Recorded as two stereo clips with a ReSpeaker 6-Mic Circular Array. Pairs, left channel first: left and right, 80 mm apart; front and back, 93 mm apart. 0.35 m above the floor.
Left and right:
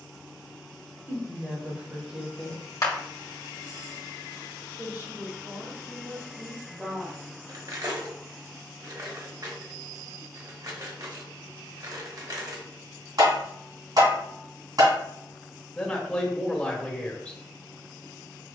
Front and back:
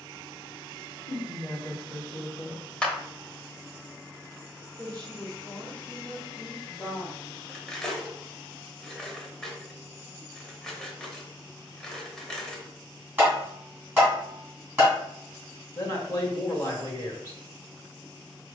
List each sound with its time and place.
1.1 s a woman speaking: 110° right, 1.4 m; by 2.6 s 10° right, 1.5 m
2.8 s a clap: 75° left, 0.9 m
4.8 s a woman speaking: 65° right, 1.8 m
7.5 s cutlery clinking: 85° right, 0.7 m
13.2 s tapping: 105° right, 2.5 m
15.8 s a man speaking: 20° left, 1.2 m